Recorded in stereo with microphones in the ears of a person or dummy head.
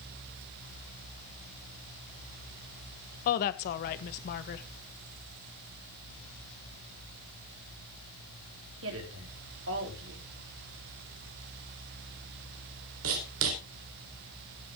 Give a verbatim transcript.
Oh, that's all right, Miss Margaret. Get it, all of you.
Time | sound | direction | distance
3.2 | a woman speaking | 50° left (ahead or behind) | 1.3 m
8.8 | a woman speaking | 80° right | 3.5 m
13.0 | writing | 80° right | 4 m